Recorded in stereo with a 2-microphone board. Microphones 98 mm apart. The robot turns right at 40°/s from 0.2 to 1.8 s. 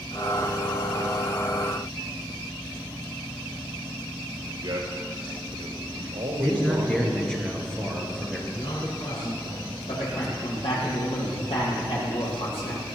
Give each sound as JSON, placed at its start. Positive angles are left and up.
{"t": 4.5, "sound": "a man speaking", "side_deg": -55, "distance_m": 5.0}
{"t": 6.4, "sound": "a man speaking", "side_deg": 5, "distance_m": 4.0}
{"t": 8.6, "sound": "a man speaking", "side_deg": 55, "distance_m": 2.5}
{"t": 9.9, "sound": "a man speaking", "side_deg": 75, "distance_m": 6.5}